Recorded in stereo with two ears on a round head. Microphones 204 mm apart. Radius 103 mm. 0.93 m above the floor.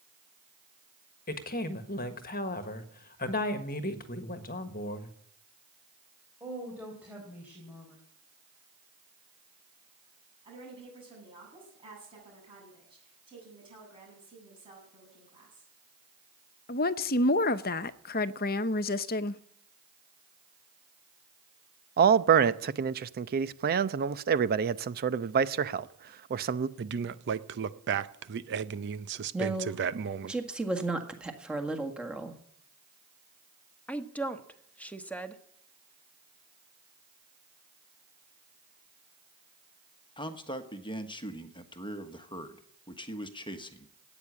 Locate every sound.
1.3 s a woman speaking: 40° left (ahead or behind), 1.4 m
6.4 s a woman speaking: 5° right (ahead or behind), 4 m
10.4 s a woman speaking: 20° right (ahead or behind), 9 m
16.7 s a woman speaking: 40° left (ahead or behind), 0.6 m
22.0 s a man speaking: 45° right (ahead or behind), 0.7 m
26.8 s a man speaking: 50° right (ahead or behind), 0.7 m
29.3 s a woman speaking: 5° right (ahead or behind), 1.7 m
33.9 s a woman speaking: 5° left (ahead or behind), 1.1 m
40.2 s a man speaking: 20° left (ahead or behind), 1.2 m